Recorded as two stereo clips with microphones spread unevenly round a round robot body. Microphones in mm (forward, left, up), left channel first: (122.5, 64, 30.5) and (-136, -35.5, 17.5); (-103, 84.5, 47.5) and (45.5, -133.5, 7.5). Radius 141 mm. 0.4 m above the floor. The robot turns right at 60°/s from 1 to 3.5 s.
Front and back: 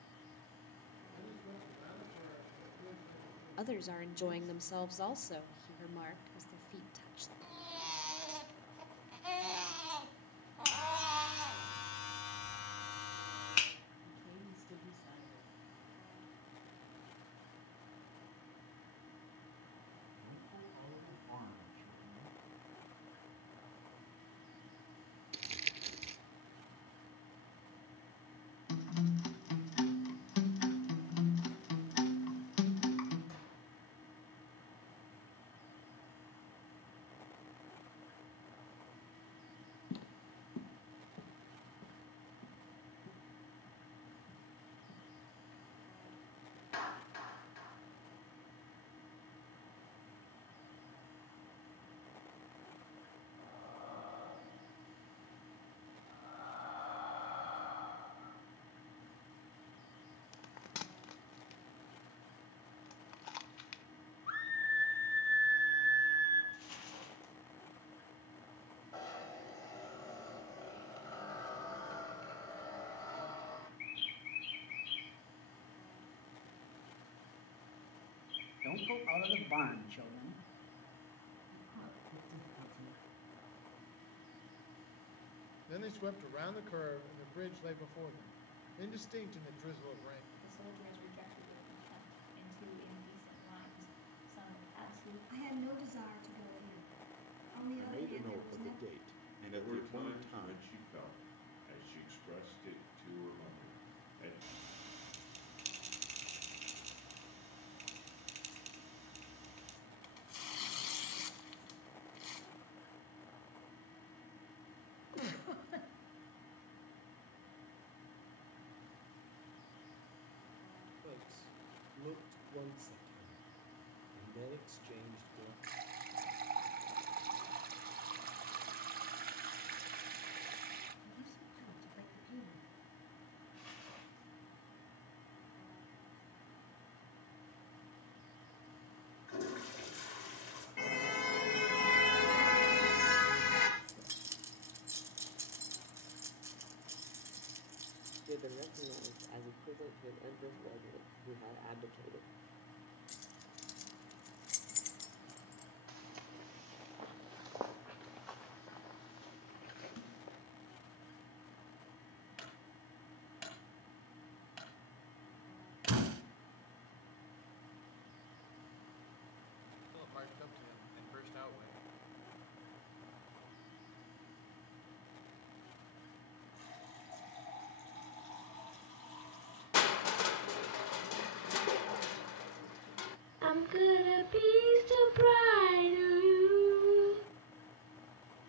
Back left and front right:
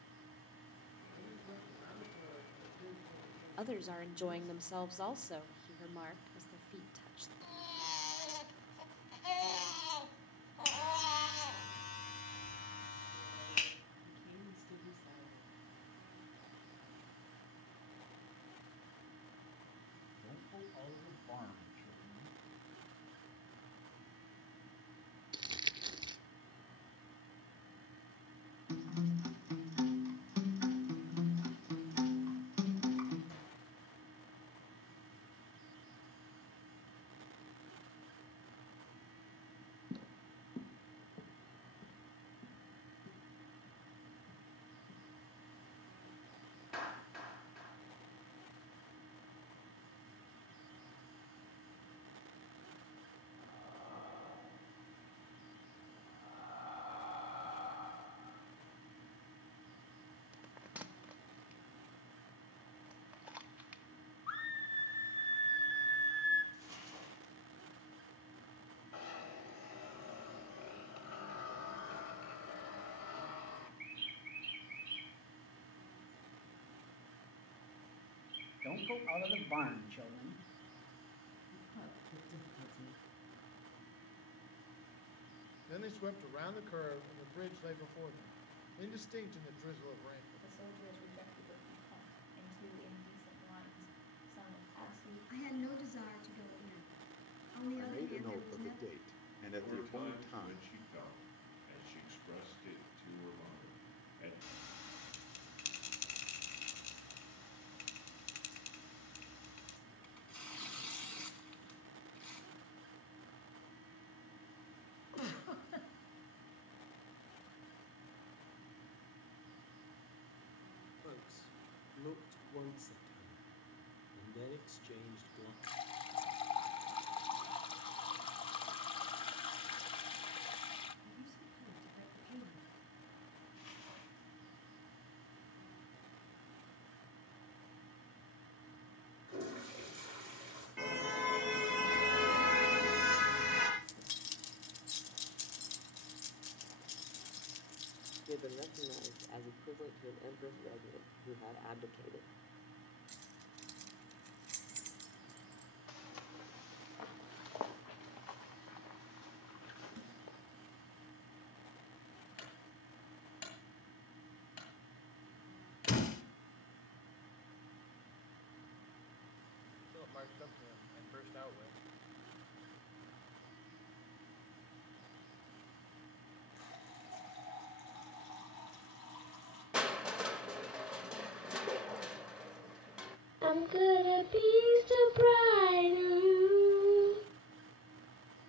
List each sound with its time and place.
1.1 s a man speaking: 55° right, 7.5 m; by 4.6 s 85° left, 7.5 m
3.6 s a woman speaking: 10° left, 0.9 m
7.4 s a baby crying: 115° left, 2 m
10.7 s a buzzer: 60° left, 1.3 m
14.1 s a woman speaking: 100° left, 9 m
20.2 s a man speaking: 175° left, 2.5 m
25.3 s crumpling: 105° right, 0.5 m
28.7 s a guitar: 25° left, 1.6 m
33.3 s a gunshot: 65° left, 9.5 m
39.9 s footsteps: 20° left, 0.8 m; by 46.6 s 75° left, 8 m
46.7 s a clap: 30° left, 7.5 m
53.4 s breathing: 15° left, 3.5 m
60.3 s a bell: 20° left, 0.8 m
64.3 s a scream: 80° left, 6 m
66.5 s crumpling: 25° left, 5 m
68.9 s a zipper: 100° left, 2.5 m
73.8 s a bird: straight ahead, 3.5 m
78.6 s a man speaking: 35° left, 3 m
81.5 s a woman speaking: 175° left, 3.5 m
85.7 s a man speaking: 70° left, 1.6 m
90.3 s a woman speaking: 40° left, 8.5 m
95.3 s a woman speaking: 175° left, 4.5 m
97.8 s a man speaking: 155° right, 0.9 m
99.5 s a man speaking: 100° left, 7 m
104.4 s a bell: 140° left, 3 m
109.9 s tearing paper: 40° left, 1.4 m
115.1 s a giggle: 80° left, 1.9 m
121.0 s a man speaking: 155° left, 1.6 m
125.6 s a running tap: 165° right, 0.6 m
131.1 s a woman speaking: 20° right, 3.5 m
133.5 s crumpling: 105° left, 10 m
139.3 s a toilet flushing: 15° left, 6.5 m
140.8 s a car horn: 30° left, 5 m
143.8 s keys jangling: 125° left, 1.5 m
148.3 s a man speaking: straight behind, 1.3 m
153.1 s keys jangling: 25° right, 1.6 m
155.9 s footsteps: 145° left, 4 m; by 160.4 s 70° left, 3 m
160.0 s a snare drum: 15° right, 4 m
162.4 s a clunk: 110° left, 9.5 m
165.9 s a door slam: 170° right, 2 m
169.9 s a man speaking: 40° left, 1.7 m
176.6 s a running tap: 85° left, 8 m
179.7 s crushing: 25° left, 0.7 m
183.4 s singing: 125° right, 0.7 m